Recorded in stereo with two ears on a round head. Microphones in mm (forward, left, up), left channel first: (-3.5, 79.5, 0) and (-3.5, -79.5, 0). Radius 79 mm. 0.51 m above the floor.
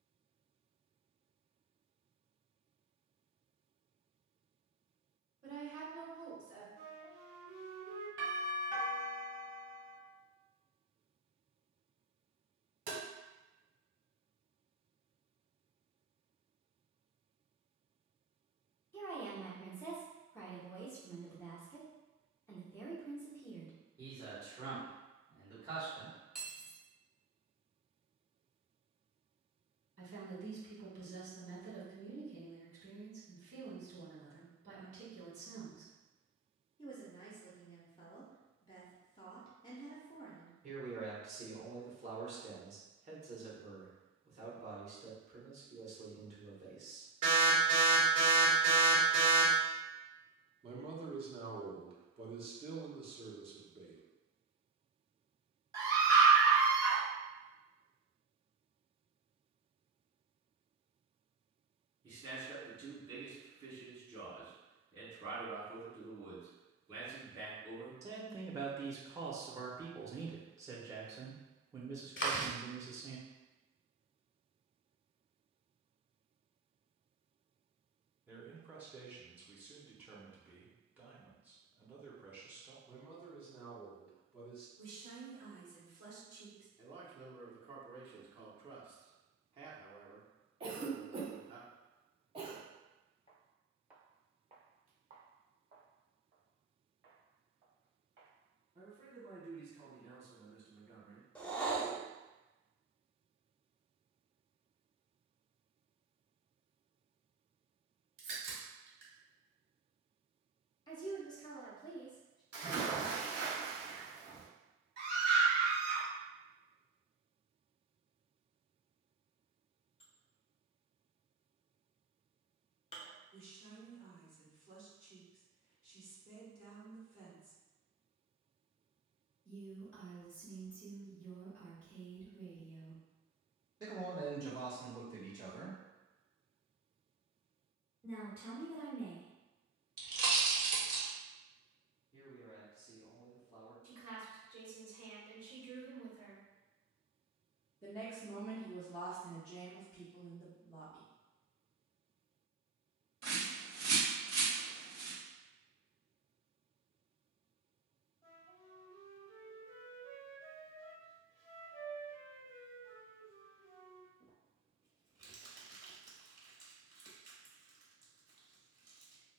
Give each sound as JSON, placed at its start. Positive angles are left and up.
{"t": 5.4, "sound": "a woman speaking", "side_deg": -45, "distance_m": 1.9}
{"t": 6.8, "sound": "a flute", "side_deg": -40, "distance_m": 1.4}
{"t": 8.2, "sound": "a doorbell", "side_deg": -20, "distance_m": 1.2}
{"t": 12.9, "sound": "tapping", "side_deg": -45, "distance_m": 1.1}
{"t": 18.9, "sound": "a woman speaking", "side_deg": 15, "distance_m": 1.0}
{"t": 24.0, "sound": "a man speaking", "side_deg": -20, "distance_m": 1.2}
{"t": 26.4, "sound": "cutlery clinking", "side_deg": -5, "distance_m": 0.5}
{"t": 30.0, "sound": "a woman speaking", "side_deg": -40, "distance_m": 1.7}
{"t": 36.8, "sound": "a woman speaking", "side_deg": 25, "distance_m": 0.7}
{"t": 40.6, "sound": "a man speaking", "side_deg": -40, "distance_m": 1.2}
{"t": 47.2, "sound": "an alarm", "side_deg": -50, "distance_m": 1.9}
{"t": 50.6, "sound": "a man speaking", "side_deg": -30, "distance_m": 0.7}
{"t": 55.7, "sound": "a scream", "side_deg": -20, "distance_m": 1.0}
{"t": 62.0, "sound": "a man speaking", "side_deg": -30, "distance_m": 1.7}
{"t": 68.0, "sound": "a man speaking", "side_deg": -15, "distance_m": 0.7}
{"t": 72.2, "sound": "chewing", "side_deg": 70, "distance_m": 0.7}
{"t": 78.3, "sound": "a man speaking", "side_deg": -10, "distance_m": 0.7}
{"t": 82.9, "sound": "a man speaking", "side_deg": -10, "distance_m": 1.1}
{"t": 84.8, "sound": "a woman speaking", "side_deg": -45, "distance_m": 1.9}
{"t": 86.8, "sound": "a man speaking", "side_deg": -30, "distance_m": 0.9}
{"t": 90.6, "sound": "a cough", "side_deg": -30, "distance_m": 1.0}
{"t": 93.3, "sound": "footsteps", "side_deg": 35, "distance_m": 0.5}
{"t": 98.8, "sound": "a man speaking", "side_deg": -35, "distance_m": 1.4}
{"t": 101.3, "sound": "a whoosh", "side_deg": 10, "distance_m": 0.5}
{"t": 108.2, "sound": "a crack", "side_deg": -65, "distance_m": 1.2}
{"t": 110.9, "sound": "a woman speaking", "side_deg": 25, "distance_m": 0.8}
{"t": 112.5, "sound": "a splash", "side_deg": -20, "distance_m": 1.5}
{"t": 115.0, "sound": "a scream", "side_deg": -55, "distance_m": 1.9}
{"t": 120.0, "sound": "dishes clattering", "side_deg": 30, "distance_m": 0.5}
{"t": 123.3, "sound": "a woman speaking", "side_deg": -50, "distance_m": 1.7}
{"t": 129.4, "sound": "a woman speaking", "side_deg": 10, "distance_m": 1.3}
{"t": 133.8, "sound": "a man speaking", "side_deg": -20, "distance_m": 1.2}
{"t": 138.0, "sound": "a woman speaking", "side_deg": -5, "distance_m": 1.5}
{"t": 140.0, "sound": "a pop", "side_deg": -50, "distance_m": 1.1}
{"t": 142.1, "sound": "a man speaking", "side_deg": 20, "distance_m": 1.4}
{"t": 143.8, "sound": "a woman speaking", "side_deg": -45, "distance_m": 1.8}
{"t": 147.8, "sound": "a woman speaking", "side_deg": 5, "distance_m": 1.0}
{"t": 153.2, "sound": "a bird", "side_deg": -55, "distance_m": 1.8}
{"t": 158.2, "sound": "a flute", "side_deg": 20, "distance_m": 1.2}
{"t": 164.2, "sound": "crumpling", "side_deg": -20, "distance_m": 0.8}